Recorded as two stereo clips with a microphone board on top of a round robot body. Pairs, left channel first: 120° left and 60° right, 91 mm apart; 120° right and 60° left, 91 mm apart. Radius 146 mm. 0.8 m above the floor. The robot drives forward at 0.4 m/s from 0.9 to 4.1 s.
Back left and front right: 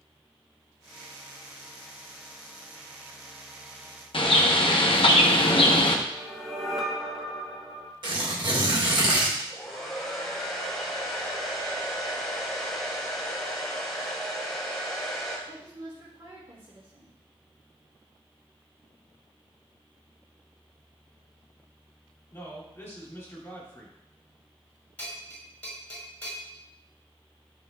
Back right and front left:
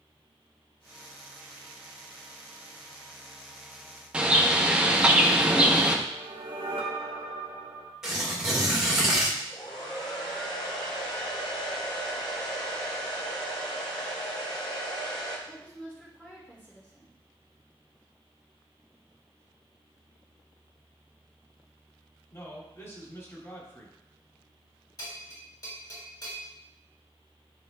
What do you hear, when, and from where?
4.1 s a bird: 140° left, 0.9 m
6.1 s a whoosh: 30° left, 1.2 m
8.0 s tearing paper: 25° right, 1.9 m
9.4 s a hair dryer: 160° right, 0.7 m
15.5 s a woman speaking: 40° right, 2.0 m
22.3 s a man speaking: straight behind, 3 m
25.0 s a bell: 165° right, 3.5 m